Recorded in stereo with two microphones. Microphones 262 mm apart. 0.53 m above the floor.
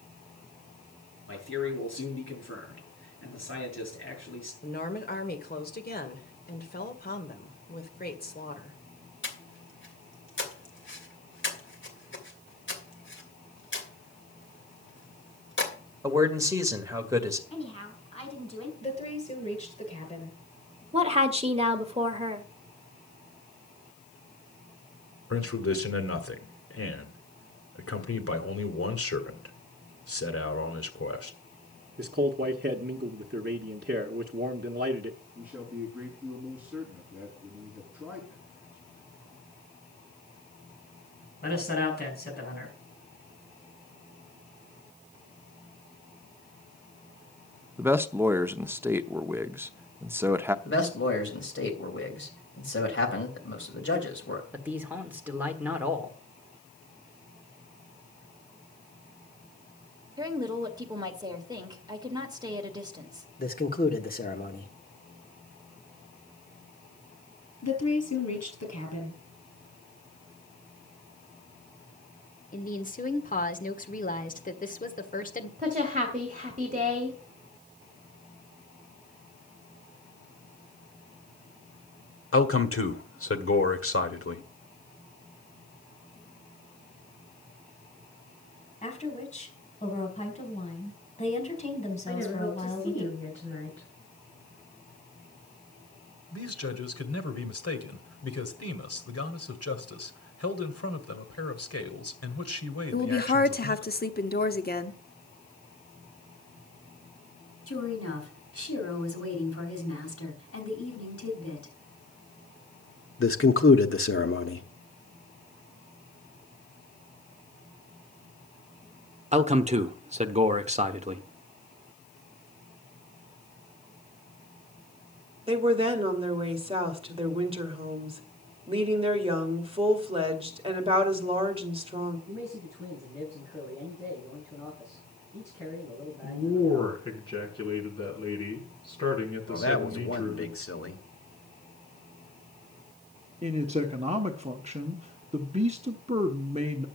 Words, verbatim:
My theory will soon be confirmed, and the scientist actually... The Norman army closed again and fell upon them with great slaughter. A word in season, how good is it? Anyhow, I didn't do it. The three soon reached the cabin. What had she now before her? Prince would listen to nothing, and, accompanied by only one servant, set out on his quest. His cold white head mingled with their radiant hair, which warmed and lighted it. We shall be a great deal more certain of that when we have tried it. Let us set out then, said the hunter. The best lawyers in the state were Whigs, and so it happened. The best lawyers in the state were Whigs, and so it happened that most of the judges were. But these haunts delight not all. Caring little what people might say or think, I could not stay at a distance. This concluded the ceremony. The three soon reached the cabin. In the ensuing pause, Noakes realized that this was the first and such a happy, happy day. I'll come too, said Gore excitedly. After which, over a pint of wine, they entertained themselves for a while with you here tonight. These judges could never be mistaken, because Themis, the goddess of justice, held in front of them a pair of scales in which she weighed the actions. It will be hard to have to sleep indoors again. Sure enough, Shiro was waiting for his master and the evening tidbit. This concluded the ceremony. I'll come too, said Gore excitedly. They were then on their way south to their winter homes, leading their young, full-fledged, and about as large and strong. You may see the twins in Nibs and Curly any day going to an office, each carrying a little bag. War, ejaculated that lady, starting at the well, that was one room. Big silly. In its economic function, the beast of burden made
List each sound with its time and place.
1.3 s a man speaking: 50° left (ahead or behind), 7.5 m
4.6 s a woman speaking: 35° left (ahead or behind), 1.9 m
9.2 s breathing: 45° left (ahead or behind), 2.5 m
16.0 s a man speaking: 10° right (ahead or behind), 1.9 m
17.5 s a woman speaking: 25° left (ahead or behind), 5 m
18.8 s a woman speaking: 25° left (ahead or behind), 8.5 m
20.9 s a woman speaking: 25° right (ahead or behind), 1.7 m
25.3 s a man speaking: 60° left (ahead or behind), 2.0 m
32.0 s a man speaking: 40° right (ahead or behind), 0.9 m
35.4 s a man speaking: 5° right (ahead or behind), 5.5 m
41.4 s a man speaking: 35° left (ahead or behind), 6 m
47.8 s a man speaking: 10° right (ahead or behind), 0.7 m
50.6 s a man speaking: 45° left (ahead or behind), 3 m
54.5 s a man speaking: 5° right (ahead or behind), 1.8 m
60.2 s a woman speaking: 15° right (ahead or behind), 2 m
63.4 s a man speaking: 35° left (ahead or behind), 1.7 m
67.6 s a woman speaking: 75° left (ahead or behind), 5 m
72.5 s a woman speaking: 30° left (ahead or behind), 1.3 m
75.6 s a woman speaking: 30° right (ahead or behind), 2 m
82.3 s a man speaking: 55° left (ahead or behind), 1.4 m
88.8 s a woman speaking: 25° left (ahead or behind), 4.5 m
92.1 s a woman speaking: 25° left (ahead or behind), 6.5 m
96.3 s a man speaking: 70° left (ahead or behind), 1.8 m
102.9 s a woman speaking: 35° left (ahead or behind), 1.0 m
107.7 s a woman speaking: 60° left (ahead or behind), 4 m
113.2 s a man speaking: 55° left (ahead or behind), 1.1 m
119.3 s a man speaking: 25° right (ahead or behind), 1.0 m
125.5 s a woman speaking: 20° right (ahead or behind), 2.5 m
132.3 s a man speaking: 10° left (ahead or behind), 5 m
136.2 s a man speaking: 20° left (ahead or behind), 6 m
139.5 s a man speaking: 55° left (ahead or behind), 2 m
143.4 s a man speaking: 25° right (ahead or behind), 1.1 m